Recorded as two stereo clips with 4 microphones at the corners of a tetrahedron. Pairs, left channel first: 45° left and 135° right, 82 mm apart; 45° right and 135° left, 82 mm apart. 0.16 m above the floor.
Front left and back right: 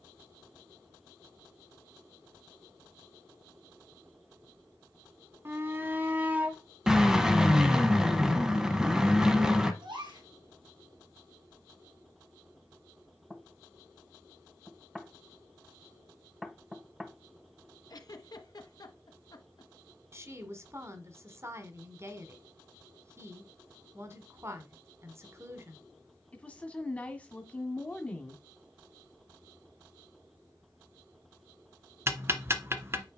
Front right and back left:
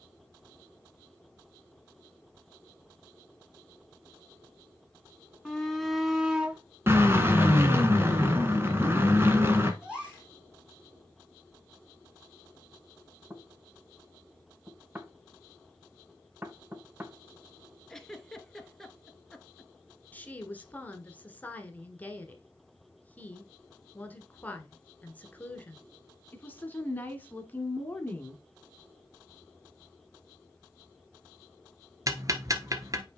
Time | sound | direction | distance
5.5 | a shout | 120° right | 1.4 m
6.9 | a drill | 150° left | 1.4 m
9.8 | a gasp | 150° right | 4 m
13.3 | knocking | 140° left | 0.7 m
17.9 | a giggle | 35° left | 1.0 m
20.1 | a woman speaking | 105° right | 1.4 m
26.3 | a woman speaking | 10° right | 1.3 m
32.1 | ticking | 175° left | 0.9 m